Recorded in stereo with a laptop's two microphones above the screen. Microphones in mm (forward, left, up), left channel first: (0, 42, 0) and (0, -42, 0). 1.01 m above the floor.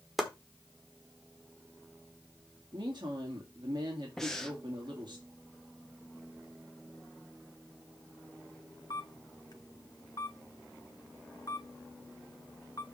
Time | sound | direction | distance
0.2 | chopping | centre (ahead or behind) | 1.3 m
2.7 | a woman speaking | 60° right (ahead or behind) | 2 m
4.2 | breathing | 5° left (ahead or behind) | 1.3 m
8.9 | a camera shutter | 50° left (ahead or behind) | 1.4 m